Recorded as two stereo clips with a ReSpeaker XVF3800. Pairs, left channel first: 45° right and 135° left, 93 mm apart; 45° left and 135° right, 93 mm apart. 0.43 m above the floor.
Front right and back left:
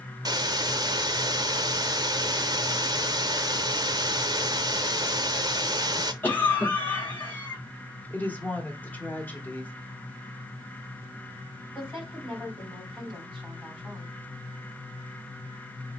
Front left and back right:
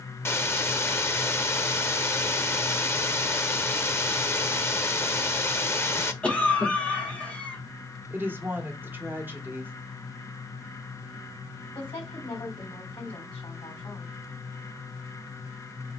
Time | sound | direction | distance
0.2 | a hiss | 100° left | 0.6 m
6.2 | a cough | 15° right | 1.2 m
8.1 | a woman speaking | 95° right | 1.1 m
11.8 | a woman speaking | 40° left | 2.5 m